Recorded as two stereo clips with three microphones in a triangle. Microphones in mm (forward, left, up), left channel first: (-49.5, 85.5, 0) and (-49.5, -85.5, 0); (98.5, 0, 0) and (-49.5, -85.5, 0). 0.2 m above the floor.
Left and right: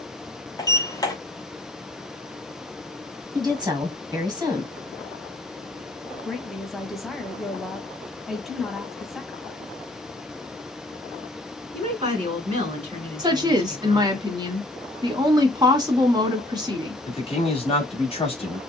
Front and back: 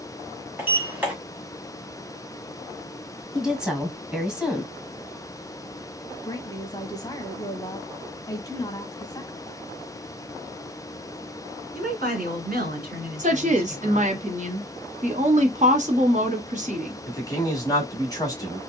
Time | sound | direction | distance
0.6 | a sliding door | 140° left | 1.3 m
3.3 | a woman speaking | 70° right | 1.6 m
6.2 | a woman speaking | straight ahead | 1.2 m
11.7 | a woman speaking | 145° right | 2.5 m
13.2 | a woman speaking | 145° right | 1.4 m
17.1 | a man speaking | 85° left | 1.5 m